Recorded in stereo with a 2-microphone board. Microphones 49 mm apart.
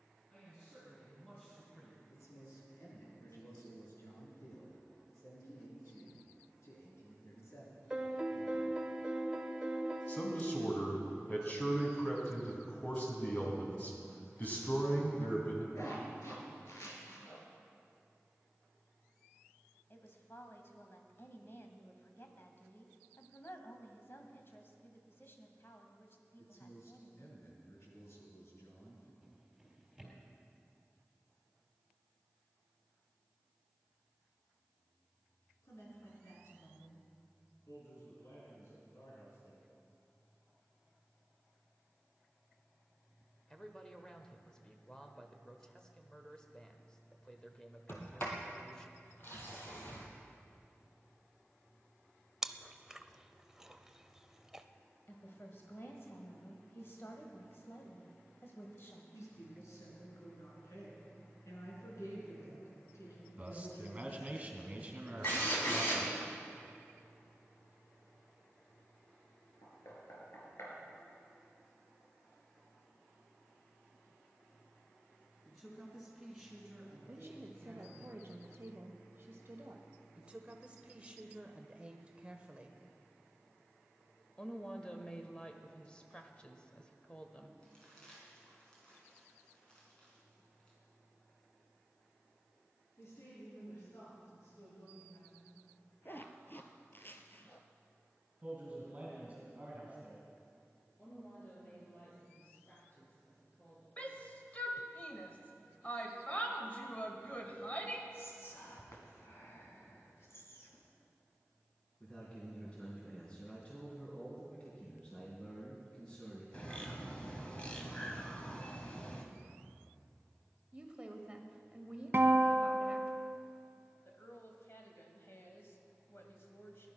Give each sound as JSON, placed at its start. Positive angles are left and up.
{"t": 0.3, "sound": "a man speaking", "side_deg": 20, "distance_m": 4.0}
{"t": 2.1, "sound": "a man speaking", "side_deg": 65, "distance_m": 5.0}
{"t": 7.9, "sound": "a piano", "side_deg": -20, "distance_m": 1.2}
{"t": 10.1, "sound": "a man speaking", "side_deg": 35, "distance_m": 3.5}
{"t": 15.8, "sound": "a zipper", "side_deg": 75, "distance_m": 3.0}
{"t": 19.9, "sound": "a woman speaking", "side_deg": 50, "distance_m": 1.7}
{"t": 26.4, "sound": "a man speaking", "side_deg": 60, "distance_m": 4.5}
{"t": 29.2, "sound": "a drawer", "side_deg": 0, "distance_m": 4.5}
{"t": 35.6, "sound": "a woman speaking", "side_deg": 70, "distance_m": 6.0}
{"t": 37.7, "sound": "a man speaking", "side_deg": 70, "distance_m": 5.0}
{"t": 43.5, "sound": "a man speaking", "side_deg": 15, "distance_m": 1.0}
{"t": 47.9, "sound": "a sliding door", "side_deg": 50, "distance_m": 2.5}
{"t": 52.4, "sound": "chewing", "side_deg": -10, "distance_m": 0.5}
{"t": 55.1, "sound": "a woman speaking", "side_deg": 55, "distance_m": 1.4}
{"t": 59.1, "sound": "a woman speaking", "side_deg": 75, "distance_m": 4.5}
{"t": 63.4, "sound": "a man speaking", "side_deg": -25, "distance_m": 2.5}
{"t": 65.2, "sound": "a drill", "side_deg": 50, "distance_m": 3.0}
{"t": 69.6, "sound": "knocking", "side_deg": 60, "distance_m": 4.0}
{"t": 75.5, "sound": "a woman speaking", "side_deg": -5, "distance_m": 4.0}
{"t": 77.1, "sound": "a woman speaking", "side_deg": -45, "distance_m": 1.3}
{"t": 80.2, "sound": "a woman speaking", "side_deg": -25, "distance_m": 1.0}
{"t": 84.4, "sound": "a woman speaking", "side_deg": 20, "distance_m": 1.1}
{"t": 87.6, "sound": "crumpling", "side_deg": 20, "distance_m": 4.5}
{"t": 93.0, "sound": "a woman speaking", "side_deg": 65, "distance_m": 5.5}
{"t": 96.0, "sound": "a zipper", "side_deg": 45, "distance_m": 1.1}
{"t": 98.4, "sound": "a man speaking", "side_deg": -30, "distance_m": 3.0}
{"t": 101.0, "sound": "a woman speaking", "side_deg": 30, "distance_m": 6.0}
{"t": 104.0, "sound": "a shout", "side_deg": 30, "distance_m": 1.4}
{"t": 108.1, "sound": "whispering", "side_deg": 60, "distance_m": 3.5}
{"t": 112.0, "sound": "a man speaking", "side_deg": 20, "distance_m": 3.5}
{"t": 116.5, "sound": "a bird", "side_deg": 25, "distance_m": 1.6}
{"t": 120.7, "sound": "a woman speaking", "side_deg": -25, "distance_m": 1.7}
{"t": 122.1, "sound": "a guitar", "side_deg": -45, "distance_m": 0.5}
{"t": 124.0, "sound": "a woman speaking", "side_deg": 55, "distance_m": 1.9}